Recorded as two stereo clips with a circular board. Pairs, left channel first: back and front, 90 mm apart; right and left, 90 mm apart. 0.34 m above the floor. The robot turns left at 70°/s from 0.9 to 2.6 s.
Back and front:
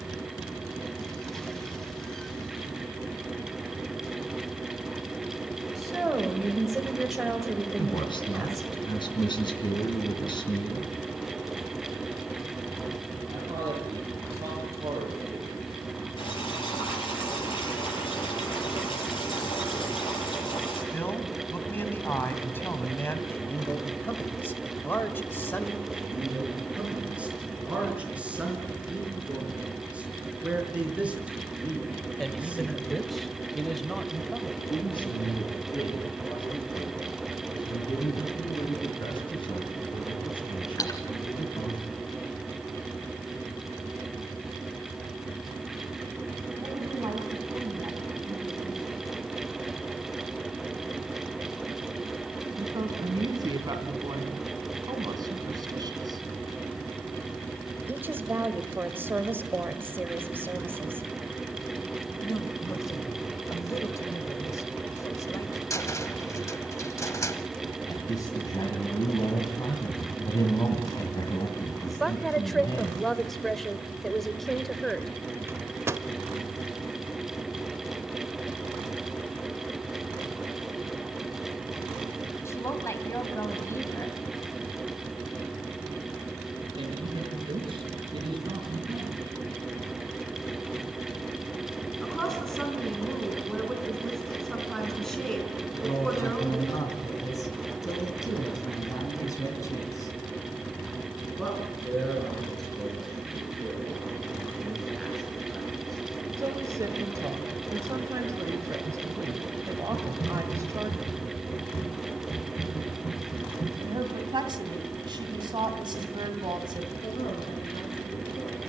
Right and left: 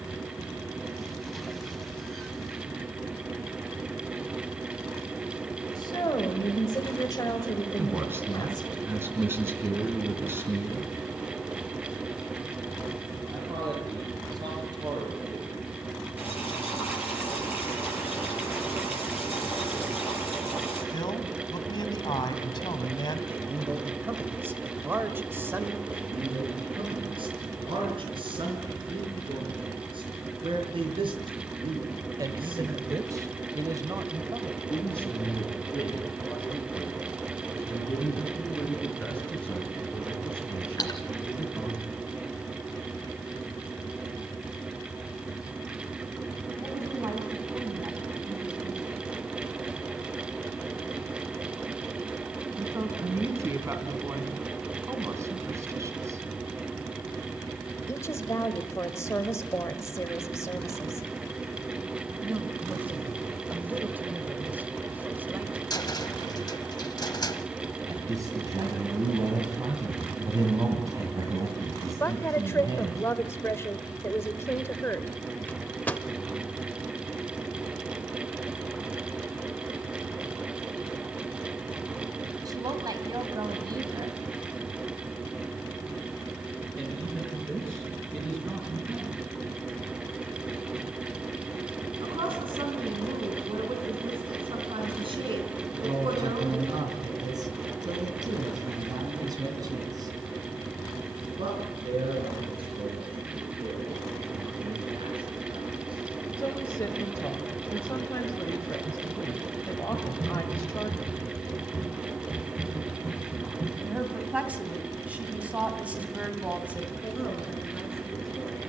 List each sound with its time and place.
5.8 s a woman speaking: 85° right, 1.5 m
7.8 s a man speaking: 155° left, 3.5 m
13.3 s a man speaking: 50° left, 8.5 m
16.2 s boiling: 160° left, 9 m
20.9 s a man speaking: 115° right, 2 m
23.3 s a man speaking: 130° left, 1.7 m
25.9 s a man speaking: 75° left, 5 m
32.2 s a man speaking: 90° left, 1.2 m
34.6 s a man speaking: 170° right, 5.5 m
40.8 s a splash: 135° right, 2.0 m
46.6 s a woman speaking: 45° left, 3 m
52.6 s a woman speaking: 35° left, 2.5 m
57.9 s a woman speaking: 50° right, 1.4 m
62.2 s a woman speaking: 150° left, 1.5 m
65.7 s a cupboard door: 130° right, 0.7 m
67.9 s a man speaking: 135° left, 2.5 m
72.0 s a woman speaking: 95° right, 0.9 m
75.5 s a microwave: 30° right, 0.7 m
82.5 s a woman speaking: 125° left, 1.8 m
86.8 s a man speaking: 25° left, 4.5 m
92.0 s a woman speaking: 95° left, 4 m
95.7 s a man speaking: 130° left, 3.5 m
101.4 s a man speaking: 90° left, 4 m
106.4 s a woman speaking: 40° right, 1.4 m
109.9 s typing on a keyboard: 165° left, 7.5 m
113.8 s a woman speaking: 20° left, 2.5 m
117.0 s a woman speaking: straight behind, 5.5 m